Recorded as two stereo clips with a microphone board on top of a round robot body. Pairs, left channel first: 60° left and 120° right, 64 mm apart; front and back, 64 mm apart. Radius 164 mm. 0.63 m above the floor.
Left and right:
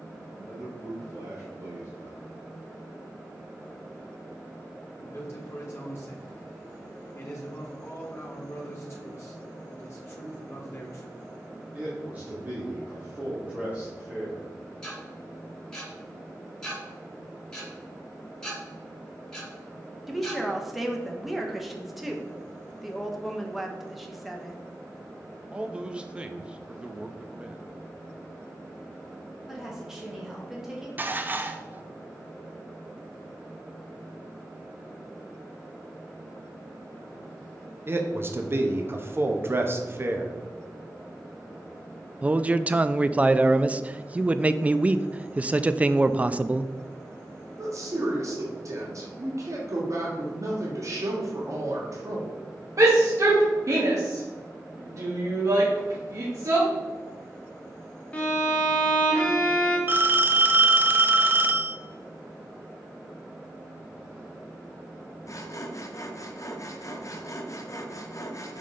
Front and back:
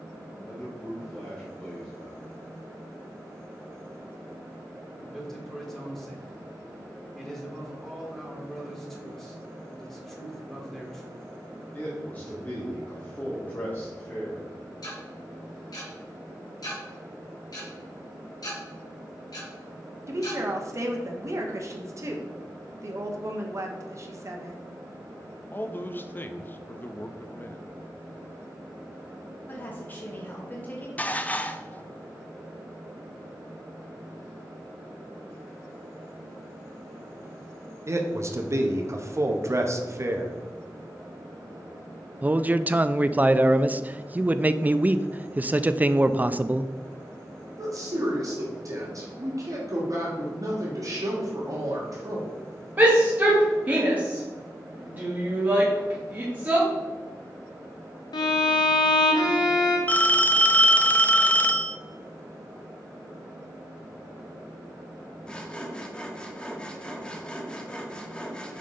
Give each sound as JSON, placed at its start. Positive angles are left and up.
{"t": 0.4, "sound": "a man speaking", "azimuth_deg": -75, "distance_m": 1.6}
{"t": 5.0, "sound": "a man speaking", "azimuth_deg": 90, "distance_m": 1.4}
{"t": 11.7, "sound": "a man speaking", "azimuth_deg": -60, "distance_m": 1.6}
{"t": 14.8, "sound": "ticking", "azimuth_deg": -20, "distance_m": 2.5}
{"t": 20.1, "sound": "a woman speaking", "azimuth_deg": 150, "distance_m": 1.2}
{"t": 25.5, "sound": "a man speaking", "azimuth_deg": -50, "distance_m": 0.7}
{"t": 29.5, "sound": "a woman speaking", "azimuth_deg": -40, "distance_m": 1.3}
{"t": 31.0, "sound": "dishes clattering", "azimuth_deg": -65, "distance_m": 0.6}
{"t": 37.9, "sound": "a man speaking", "azimuth_deg": -160, "distance_m": 1.0}
{"t": 42.2, "sound": "a man speaking", "azimuth_deg": -160, "distance_m": 0.5}
{"t": 47.6, "sound": "a woman speaking", "azimuth_deg": -155, "distance_m": 1.8}
{"t": 52.8, "sound": "a shout", "azimuth_deg": -120, "distance_m": 1.5}
{"t": 58.1, "sound": "a violin", "azimuth_deg": -10, "distance_m": 0.6}
{"t": 59.9, "sound": "a phone ringing", "azimuth_deg": -65, "distance_m": 0.6}
{"t": 65.3, "sound": "sawing", "azimuth_deg": 70, "distance_m": 1.1}